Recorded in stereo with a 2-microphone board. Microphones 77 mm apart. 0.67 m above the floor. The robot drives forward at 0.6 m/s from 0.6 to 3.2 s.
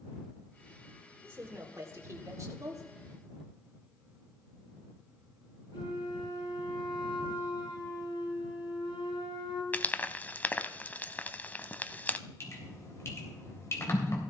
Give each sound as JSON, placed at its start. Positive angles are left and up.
{"t": 1.2, "sound": "a woman speaking", "side_deg": -30, "distance_m": 2.5}
{"t": 5.7, "sound": "a flute", "side_deg": 80, "distance_m": 4.5}
{"t": 9.7, "sound": "frying", "side_deg": 20, "distance_m": 0.6}
{"t": 12.4, "sound": "dripping", "side_deg": 40, "distance_m": 3.5}